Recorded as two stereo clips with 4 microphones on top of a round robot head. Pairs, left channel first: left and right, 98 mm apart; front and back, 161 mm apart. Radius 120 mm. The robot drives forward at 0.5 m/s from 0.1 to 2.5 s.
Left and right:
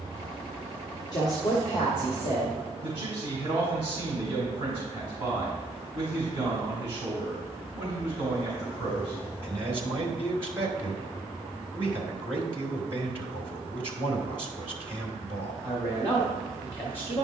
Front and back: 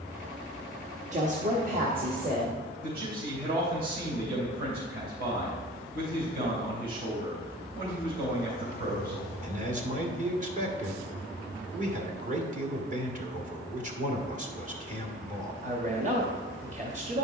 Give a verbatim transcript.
Just what Patsy said. The gypsy had often seen the young prince pass by, with his gun on his shoulder, when he was going after crows. And as might be expected, we had a great deal of banter over which one of us was Camp Ball. I ran up and catched it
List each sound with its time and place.
1.1 s a woman speaking: 140° left, 1.2 m; by 2.6 s 155° left, 1.7 m
2.8 s a man speaking: 155° left, 3.5 m
9.4 s a man speaking: 160° right, 1.7 m
15.6 s a man speaking: 155° left, 1.3 m